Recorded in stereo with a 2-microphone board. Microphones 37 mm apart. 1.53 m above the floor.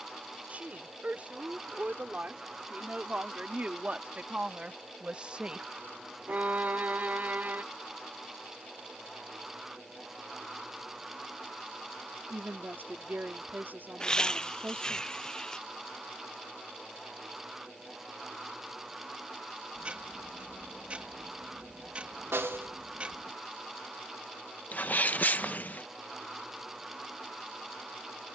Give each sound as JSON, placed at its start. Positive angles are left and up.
{"t": 0.5, "sound": "a woman speaking", "side_deg": -40}
{"t": 6.3, "sound": "a violin", "side_deg": -45}
{"t": 12.3, "sound": "a woman speaking", "side_deg": -55}
{"t": 14.0, "sound": "laughter", "side_deg": 20}
{"t": 19.8, "sound": "ticking", "side_deg": -35}
{"t": 22.3, "sound": "a snare drum", "side_deg": -80}
{"t": 24.7, "sound": "a sneeze", "side_deg": 50}